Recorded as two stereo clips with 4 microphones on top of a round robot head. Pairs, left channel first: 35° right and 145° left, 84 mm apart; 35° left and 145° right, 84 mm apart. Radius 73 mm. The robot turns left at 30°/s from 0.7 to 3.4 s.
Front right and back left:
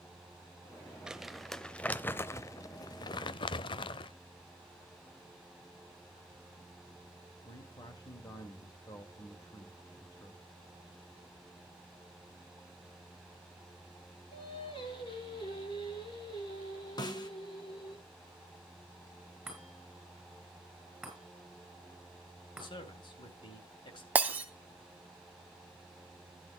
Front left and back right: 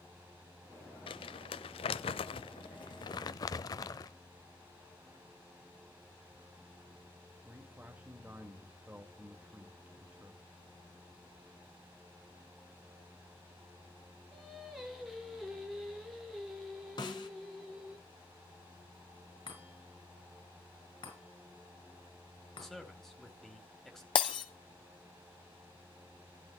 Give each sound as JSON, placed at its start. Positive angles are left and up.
{"t": 1.1, "sound": "crumpling", "azimuth_deg": 60, "distance_m": 0.5}
{"t": 7.5, "sound": "a man speaking", "azimuth_deg": -70, "distance_m": 1.9}
{"t": 14.3, "sound": "singing", "azimuth_deg": -50, "distance_m": 4.5}
{"t": 17.0, "sound": "a snare drum", "azimuth_deg": 0, "distance_m": 2.0}
{"t": 19.5, "sound": "a chime", "azimuth_deg": 55, "distance_m": 7.0}
{"t": 22.6, "sound": "a man speaking", "azimuth_deg": -50, "distance_m": 2.5}
{"t": 24.1, "sound": "breaking glass", "azimuth_deg": 70, "distance_m": 1.1}